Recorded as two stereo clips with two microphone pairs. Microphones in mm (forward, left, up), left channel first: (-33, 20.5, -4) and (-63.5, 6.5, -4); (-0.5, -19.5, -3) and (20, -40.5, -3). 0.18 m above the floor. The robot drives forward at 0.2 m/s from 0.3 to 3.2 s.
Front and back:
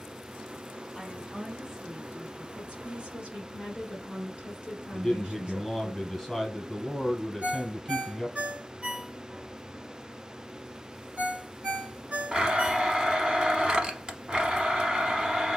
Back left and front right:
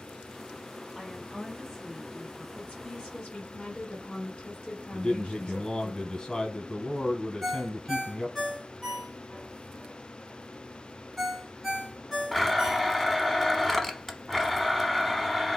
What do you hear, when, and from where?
0.9 s a woman speaking: 155° left, 1.7 m; by 2.5 s 165° left, 1.8 m
2.6 s a woman speaking: 155° left, 2.5 m
4.9 s a man speaking: 100° left, 1.2 m
7.4 s a ringtone: 130° right, 1.4 m
12.3 s a blender: 145° right, 0.8 m